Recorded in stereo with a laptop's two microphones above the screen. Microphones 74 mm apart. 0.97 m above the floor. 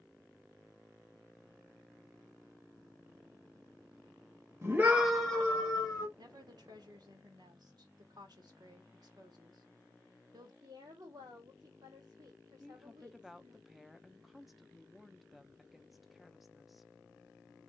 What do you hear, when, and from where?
4.6 s a scream: 35° right (ahead or behind), 1.1 m; by 6.1 s 50° left (ahead or behind), 1.5 m
6.2 s a woman speaking: 65° right (ahead or behind), 1.5 m
10.6 s a woman speaking: 55° right (ahead or behind), 1.7 m
12.6 s a woman speaking: centre (ahead or behind), 0.6 m